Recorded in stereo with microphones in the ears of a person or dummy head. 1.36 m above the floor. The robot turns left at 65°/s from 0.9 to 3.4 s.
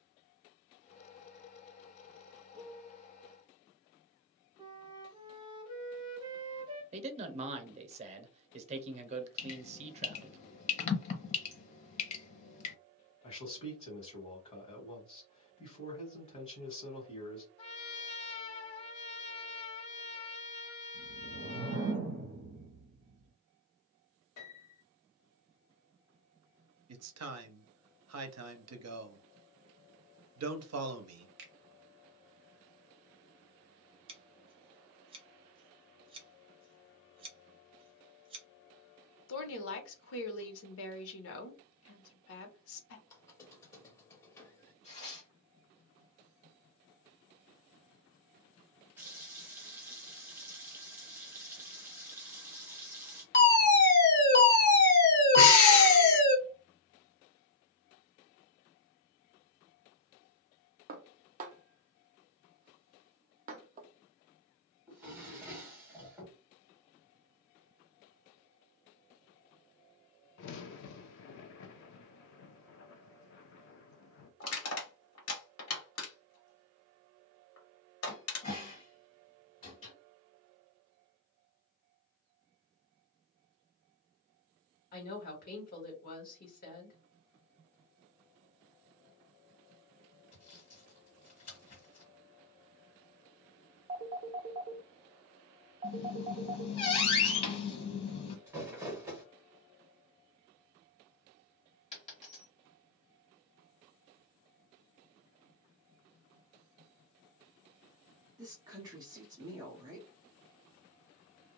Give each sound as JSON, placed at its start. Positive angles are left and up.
{"t": 2.5, "sound": "a piano", "azimuth_deg": -165, "distance_m": 0.7}
{"t": 4.6, "sound": "a flute", "side_deg": -15, "distance_m": 0.6}
{"t": 6.9, "sound": "a man speaking", "side_deg": -35, "distance_m": 0.7}
{"t": 9.4, "sound": "dripping", "side_deg": 40, "distance_m": 0.7}
{"t": 13.2, "sound": "a man speaking", "side_deg": 35, "distance_m": 1.4}
{"t": 17.6, "sound": "a trumpet", "side_deg": 35, "distance_m": 0.8}
{"t": 20.9, "sound": "a whoosh", "side_deg": -65, "distance_m": 0.7}
{"t": 24.4, "sound": "a piano", "side_deg": 50, "distance_m": 1.1}
{"t": 26.9, "sound": "a man speaking", "side_deg": -80, "distance_m": 0.6}
{"t": 31.4, "sound": "a finger snap", "side_deg": -60, "distance_m": 0.6}
{"t": 34.1, "sound": "scissors", "side_deg": -20, "distance_m": 0.5}
{"t": 39.3, "sound": "a woman speaking", "side_deg": 75, "distance_m": 0.9}
{"t": 43.1, "sound": "a squeak", "side_deg": 15, "distance_m": 0.6}
{"t": 44.8, "sound": "tearing paper", "side_deg": 35, "distance_m": 1.2}
{"t": 49.0, "sound": "a running tap", "side_deg": -15, "distance_m": 0.6}
{"t": 53.3, "sound": "a fire alarm", "side_deg": 50, "distance_m": 1.6}
{"t": 55.4, "sound": "breathing", "side_deg": 70, "distance_m": 0.9}
{"t": 60.9, "sound": "dishes clattering", "side_deg": -45, "distance_m": 0.6}
{"t": 64.9, "sound": "a drawer", "side_deg": -10, "distance_m": 1.2}
{"t": 70.4, "sound": "a crack", "side_deg": 70, "distance_m": 0.6}
{"t": 74.4, "sound": "crushing", "side_deg": 75, "distance_m": 1.2}
{"t": 78.1, "sound": "a cupboard door", "side_deg": 40, "distance_m": 1.6}
{"t": 84.9, "sound": "a woman speaking", "side_deg": 50, "distance_m": 1.4}
{"t": 90.3, "sound": "sawing", "side_deg": 45, "distance_m": 1.6}
{"t": 93.9, "sound": "a phone ringing", "side_deg": -40, "distance_m": 0.5}
{"t": 95.8, "sound": "a squeak", "side_deg": 30, "distance_m": 0.8}
{"t": 98.5, "sound": "crumpling", "side_deg": -15, "distance_m": 1.1}
{"t": 101.9, "sound": "a dropped coin", "side_deg": 40, "distance_m": 1.7}
{"t": 108.4, "sound": "a woman speaking", "side_deg": -15, "distance_m": 0.8}